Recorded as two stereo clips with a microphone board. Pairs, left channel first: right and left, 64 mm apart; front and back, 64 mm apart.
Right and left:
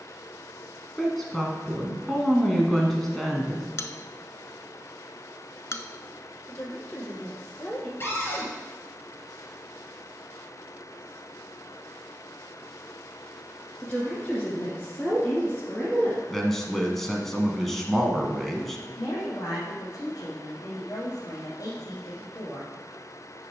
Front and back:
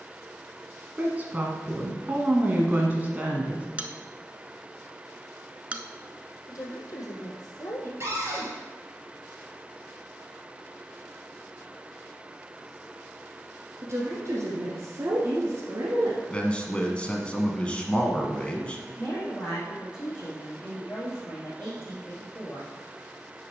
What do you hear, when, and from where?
1.0 s a woman speaking: 170° right, 1.3 m
3.8 s a bell: 115° right, 0.7 m
6.5 s a woman speaking: 35° right, 4.5 m
8.0 s a cupboard door: 140° right, 3 m
13.8 s a woman speaking: 155° right, 1.8 m
16.3 s a man speaking: 10° right, 1.2 m
19.0 s a woman speaking: 65° right, 3.5 m